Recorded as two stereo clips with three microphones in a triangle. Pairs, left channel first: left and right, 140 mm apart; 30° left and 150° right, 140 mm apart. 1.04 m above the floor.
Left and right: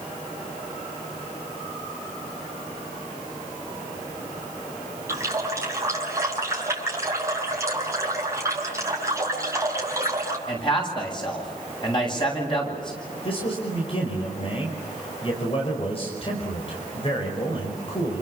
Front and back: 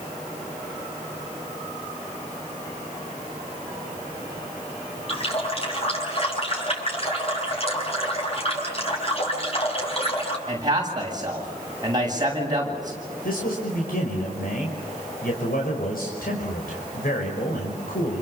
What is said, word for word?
And pass thyself, and thy seven devils. This was the beginning of May, yet the weather was temperate, variable, and cool.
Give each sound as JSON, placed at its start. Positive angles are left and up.
{"t": 5.1, "sound": "a running tap", "azimuth_deg": -20, "distance_m": 6.0}
{"t": 10.5, "sound": "a man speaking", "azimuth_deg": 145, "distance_m": 8.5}
{"t": 13.2, "sound": "a man speaking", "azimuth_deg": 40, "distance_m": 5.5}